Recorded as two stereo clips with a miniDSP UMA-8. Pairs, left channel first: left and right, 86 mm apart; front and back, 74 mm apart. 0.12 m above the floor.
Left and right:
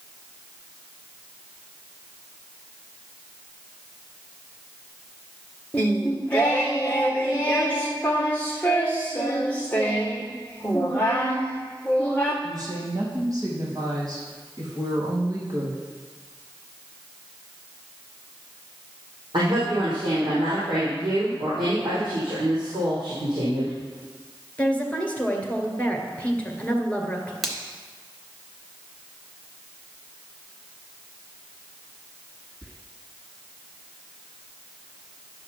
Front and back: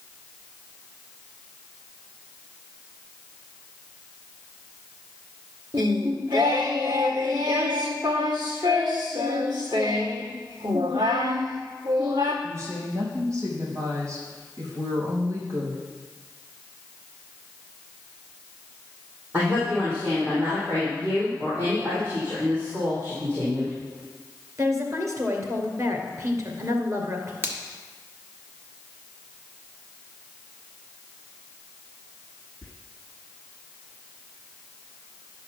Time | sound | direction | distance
5.7 | singing | 165° left | 2 m
12.4 | a woman speaking | 135° right | 4.5 m
19.3 | a woman speaking | 120° right | 4.5 m
24.6 | a woman speaking | 160° left | 2 m
27.4 | a finger snap | 175° left | 1.7 m
32.6 | whispering | 90° right | 1.4 m